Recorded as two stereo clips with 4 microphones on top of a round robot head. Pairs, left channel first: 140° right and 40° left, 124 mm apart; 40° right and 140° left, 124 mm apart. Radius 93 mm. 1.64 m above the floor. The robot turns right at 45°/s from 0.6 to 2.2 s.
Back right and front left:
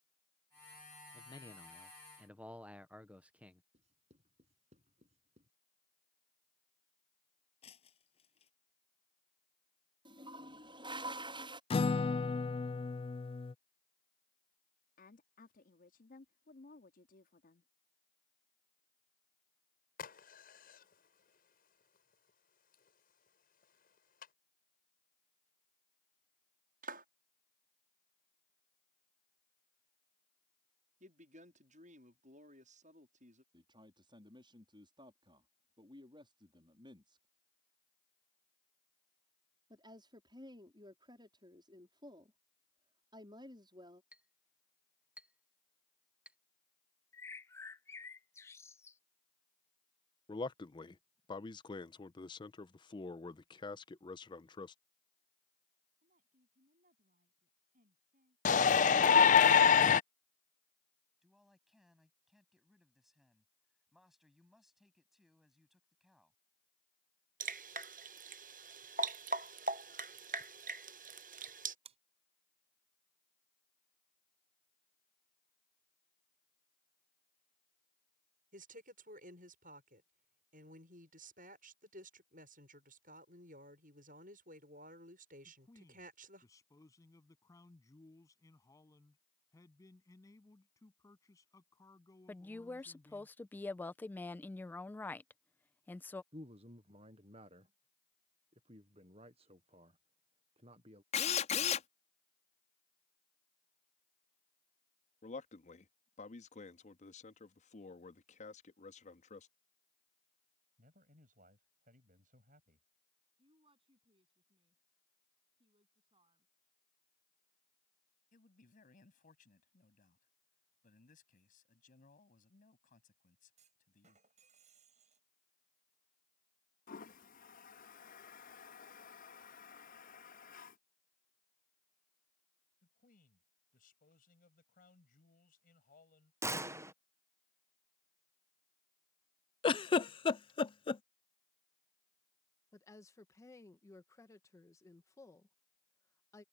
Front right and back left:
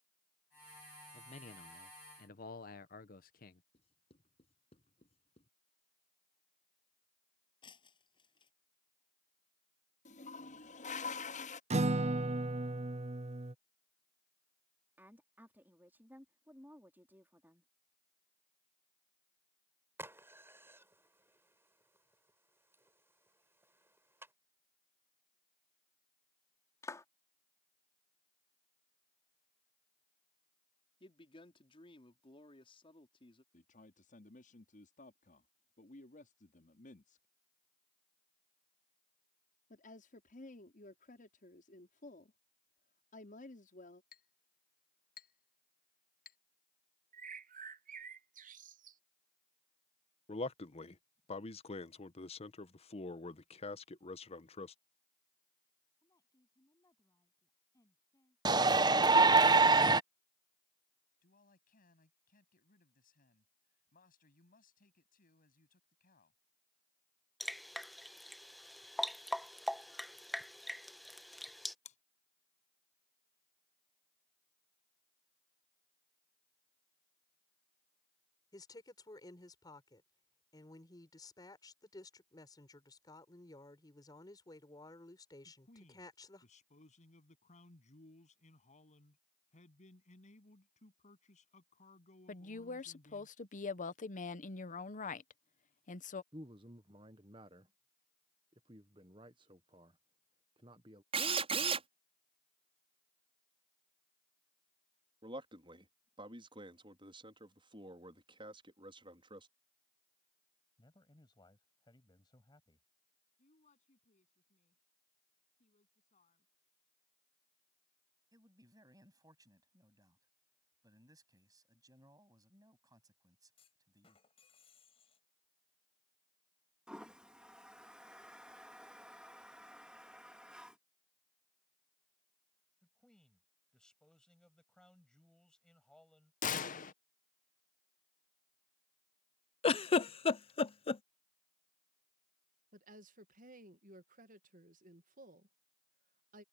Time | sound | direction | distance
1.1 | a man speaking | 85° right | ?
3.7 | writing | 5° left | ?
7.6 | breaking glass | 95° right | ?
10.1 | a toilet flushing | 15° right | ?
11.7 | a guitar | 175° left | ?
15.0 | a woman speaking | 145° right | ?
20.0 | a crack | 150° right | ?
26.8 | a clap | 30° left | ?
31.0 | a man speaking | 10° left | ?
33.5 | a man speaking | 15° right | ?
39.7 | a woman speaking | 15° right | ?
44.1 | a clink | 35° right | ?
47.1 | a bird | 150° left | ?
50.3 | a man speaking | 85° right | ?
56.0 | a woman speaking | 25° left | ?
58.5 | a shout | 165° right | ?
61.2 | a man speaking | 45° right | ?
67.4 | dripping | 50° left | ?
71.8 | chewing | 5° right | ?
78.5 | a woman speaking | 20° left | ?
85.5 | a man speaking | 75° right | ?
92.3 | a woman speaking | 60° right | ?
96.3 | a man speaking | 85° left | ?
101.1 | a drill | 175° right | ?
105.2 | a man speaking | 170° right | ?
110.8 | a man speaking | 20° left | ?
113.4 | a woman speaking | 10° right | ?
118.3 | a man speaking | 160° right | ?
123.6 | a clunk | 5° left | ?
126.9 | a toilet flushing | 135° right | ?
132.8 | a man speaking | 125° right | ?
136.4 | a gunshot | 30° right | ?
139.6 | a giggle | 85° right | ?
142.7 | a woman speaking | 155° left | ?